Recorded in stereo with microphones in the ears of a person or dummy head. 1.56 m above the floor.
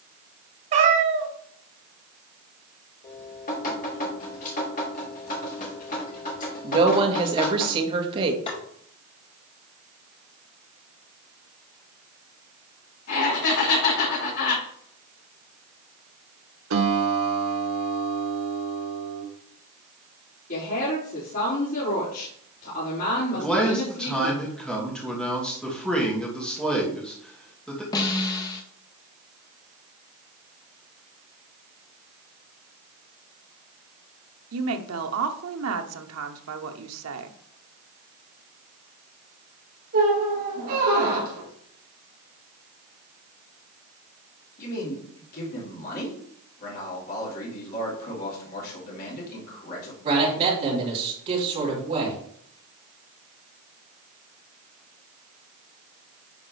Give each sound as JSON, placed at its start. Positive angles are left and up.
{"t": 0.7, "sound": "a cat meowing", "side_deg": -45, "distance_m": 1.2}
{"t": 3.0, "sound": "dripping", "side_deg": 45, "distance_m": 2.5}
{"t": 6.6, "sound": "a woman speaking", "side_deg": -30, "distance_m": 1.6}
{"t": 8.5, "sound": "tapping", "side_deg": 35, "distance_m": 3.5}
{"t": 13.1, "sound": "laughter", "side_deg": 85, "distance_m": 5.0}
{"t": 16.7, "sound": "a guitar", "side_deg": -70, "distance_m": 1.8}
{"t": 20.5, "sound": "a woman speaking", "side_deg": 60, "distance_m": 4.5}
{"t": 23.3, "sound": "a man speaking", "side_deg": 5, "distance_m": 2.5}
{"t": 27.9, "sound": "a snare drum", "side_deg": 25, "distance_m": 1.2}
{"t": 34.5, "sound": "a woman speaking", "side_deg": -75, "distance_m": 1.0}
{"t": 39.9, "sound": "a squeak", "side_deg": -50, "distance_m": 4.5}
{"t": 44.6, "sound": "a man speaking", "side_deg": 50, "distance_m": 4.0}
{"t": 50.0, "sound": "a man speaking", "side_deg": -35, "distance_m": 4.0}